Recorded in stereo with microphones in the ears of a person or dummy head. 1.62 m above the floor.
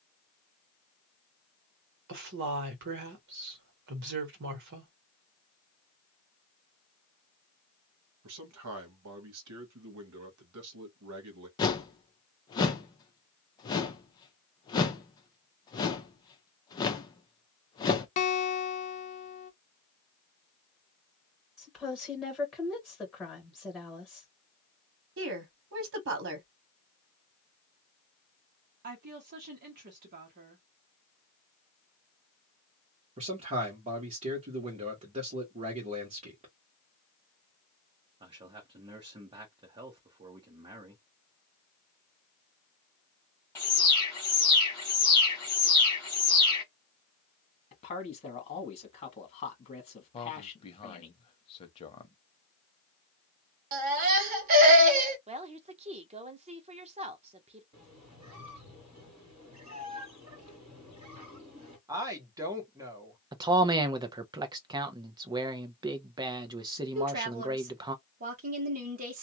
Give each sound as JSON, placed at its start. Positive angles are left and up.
{"t": 2.1, "sound": "a woman speaking", "side_deg": -50, "distance_m": 1.2}
{"t": 8.2, "sound": "a man speaking", "side_deg": -80, "distance_m": 1.1}
{"t": 11.6, "sound": "a whoosh", "side_deg": 20, "distance_m": 0.6}
{"t": 18.2, "sound": "a guitar", "side_deg": 35, "distance_m": 0.6}
{"t": 21.6, "sound": "a woman speaking", "side_deg": 5, "distance_m": 1.3}
{"t": 25.2, "sound": "a woman speaking", "side_deg": -65, "distance_m": 1.0}
{"t": 28.8, "sound": "a woman speaking", "side_deg": -45, "distance_m": 1.0}
{"t": 33.2, "sound": "a man speaking", "side_deg": -35, "distance_m": 1.0}
{"t": 38.2, "sound": "a man speaking", "side_deg": -25, "distance_m": 0.9}
{"t": 43.5, "sound": "an alarm", "side_deg": 15, "distance_m": 1.5}
{"t": 47.7, "sound": "a man speaking", "side_deg": 35, "distance_m": 1.1}
{"t": 50.1, "sound": "a man speaking", "side_deg": 30, "distance_m": 0.8}
{"t": 53.7, "sound": "a baby crying", "side_deg": -40, "distance_m": 0.8}
{"t": 55.3, "sound": "a woman speaking", "side_deg": -30, "distance_m": 0.7}
{"t": 57.7, "sound": "a squeak", "side_deg": -30, "distance_m": 1.9}
{"t": 61.9, "sound": "a woman speaking", "side_deg": -15, "distance_m": 1.0}
{"t": 63.3, "sound": "a man speaking", "side_deg": -20, "distance_m": 0.5}
{"t": 67.0, "sound": "a woman speaking", "side_deg": -40, "distance_m": 1.1}